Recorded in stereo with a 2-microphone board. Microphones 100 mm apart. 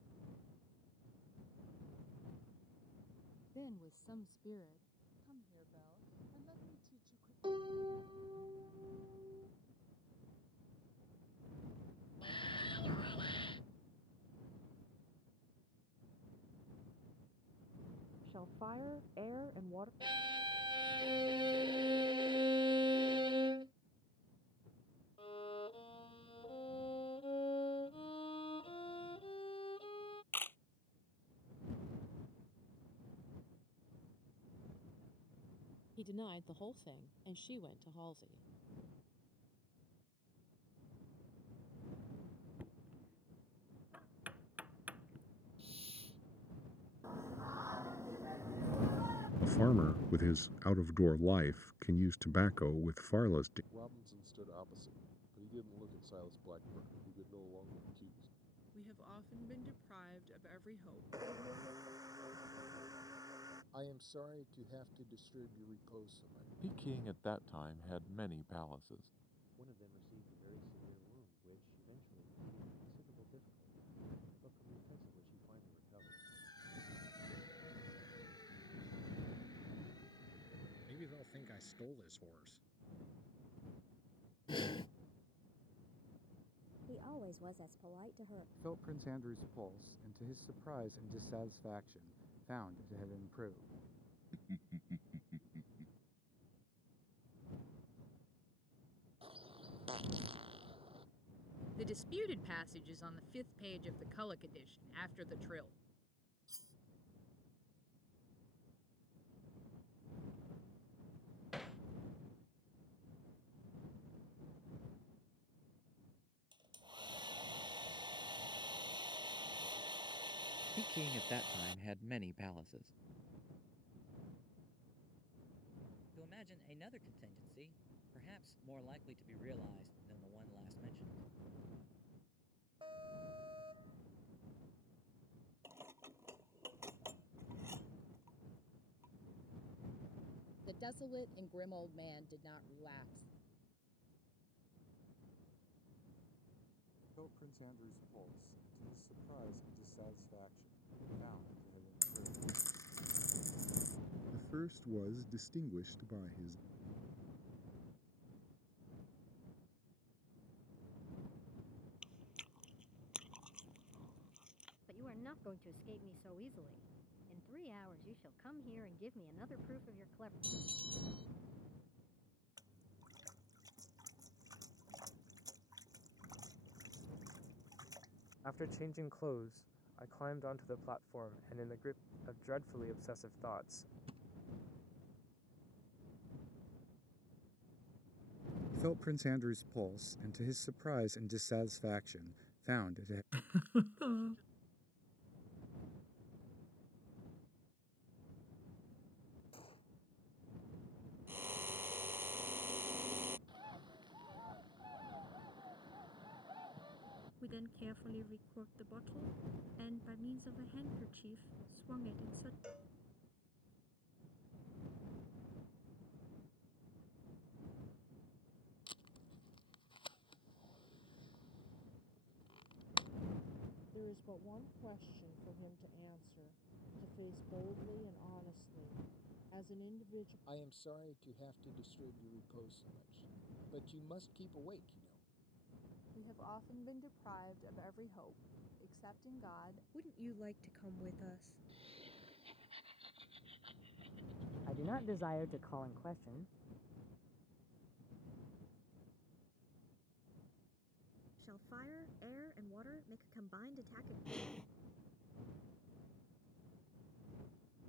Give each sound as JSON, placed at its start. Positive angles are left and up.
{"t": 3.5, "sound": "a woman speaking", "side_deg": 35}
{"t": 5.2, "sound": "a woman speaking", "side_deg": -50}
{"t": 7.4, "sound": "a piano", "side_deg": -60}
{"t": 12.2, "sound": "a shout", "side_deg": 60}
{"t": 18.2, "sound": "a woman speaking", "side_deg": -65}
{"t": 20.0, "sound": "a violin", "side_deg": -55}
{"t": 25.2, "sound": "a violin", "side_deg": 70}
{"t": 30.3, "sound": "a camera shutter", "side_deg": 20}
{"t": 36.0, "sound": "a woman speaking", "side_deg": 50}
{"t": 42.6, "sound": "knocking", "side_deg": -15}
{"t": 45.6, "sound": "a hiss", "side_deg": -85}
{"t": 47.0, "sound": "singing", "side_deg": -30}
{"t": 49.4, "sound": "a man speaking", "side_deg": 30}
{"t": 53.7, "sound": "a man speaking", "side_deg": -50}
{"t": 58.7, "sound": "a woman speaking", "side_deg": 0}
{"t": 61.1, "sound": "a blender", "side_deg": -40}
{"t": 63.7, "sound": "a man speaking", "side_deg": -45}
{"t": 66.6, "sound": "a man speaking", "side_deg": 15}
{"t": 69.6, "sound": "a man speaking", "side_deg": -65}
{"t": 76.0, "sound": "a squeak", "side_deg": 45}
{"t": 80.9, "sound": "a man speaking", "side_deg": 0}
{"t": 84.5, "sound": "breathing", "side_deg": 60}
{"t": 86.9, "sound": "a woman speaking", "side_deg": -70}
{"t": 88.5, "sound": "a man speaking", "side_deg": -15}
{"t": 94.3, "sound": "laughter", "side_deg": -40}
{"t": 99.2, "sound": "a bird", "side_deg": -75}
{"t": 101.8, "sound": "a woman speaking", "side_deg": -5}
{"t": 106.5, "sound": "cutlery clinking", "side_deg": -40}
{"t": 111.5, "sound": "hammering", "side_deg": 0}
{"t": 116.5, "sound": "a hair dryer", "side_deg": -50}
{"t": 120.8, "sound": "a man speaking", "side_deg": -10}
{"t": 126.2, "sound": "a man speaking", "side_deg": 0}
{"t": 132.8, "sound": "an alarm", "side_deg": -65}
{"t": 135.6, "sound": "dishes clattering", "side_deg": -30}
{"t": 140.7, "sound": "a woman speaking", "side_deg": 50}
{"t": 147.2, "sound": "a man speaking", "side_deg": 80}
{"t": 152.0, "sound": "a dropped coin", "side_deg": 35}
{"t": 154.3, "sound": "a man speaking", "side_deg": -35}
{"t": 162.0, "sound": "chewing", "side_deg": -10}
{"t": 164.9, "sound": "a woman speaking", "side_deg": 10}
{"t": 170.4, "sound": "a bell", "side_deg": -65}
{"t": 172.6, "sound": "a splash", "side_deg": -40}
{"t": 178.4, "sound": "a man speaking", "side_deg": 35}
{"t": 184.1, "sound": "a thud", "side_deg": -75}
{"t": 188.7, "sound": "a man speaking", "side_deg": -35}
{"t": 193.3, "sound": "a giggle", "side_deg": -20}
{"t": 199.5, "sound": "a gunshot", "side_deg": 75}
{"t": 201.3, "sound": "a drill", "side_deg": -25}
{"t": 203.5, "sound": "a bird", "side_deg": -50}
{"t": 207.4, "sound": "a woman speaking", "side_deg": -20}
{"t": 212.6, "sound": "a cowbell", "side_deg": -10}
{"t": 218.9, "sound": "tape being pulled", "side_deg": 60}
{"t": 223.9, "sound": "a woman speaking", "side_deg": 55}
{"t": 230.5, "sound": "a man speaking", "side_deg": 70}
{"t": 236.2, "sound": "a woman speaking", "side_deg": 45}
{"t": 239.9, "sound": "a woman speaking", "side_deg": 0}
{"t": 241.7, "sound": "laughter", "side_deg": -85}
{"t": 244.7, "sound": "a man speaking", "side_deg": 25}
{"t": 251.4, "sound": "a woman speaking", "side_deg": -35}
{"t": 254.2, "sound": "breathing", "side_deg": 10}